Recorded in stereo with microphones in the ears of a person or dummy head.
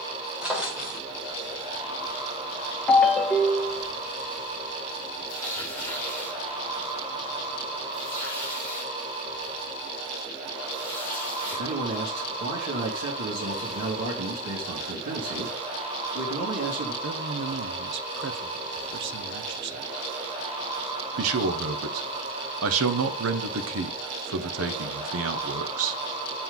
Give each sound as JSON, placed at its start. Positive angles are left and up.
{"t": 0.4, "sound": "a drawer", "side_deg": -10, "distance_m": 1.9}
{"t": 2.9, "sound": "a ringtone", "side_deg": 5, "distance_m": 1.0}
{"t": 5.3, "sound": "tearing paper", "side_deg": 10, "distance_m": 5.0}
{"t": 11.5, "sound": "a man speaking", "side_deg": -65, "distance_m": 1.9}
{"t": 17.0, "sound": "a man speaking", "side_deg": -60, "distance_m": 0.7}
{"t": 21.2, "sound": "a man speaking", "side_deg": -80, "distance_m": 0.9}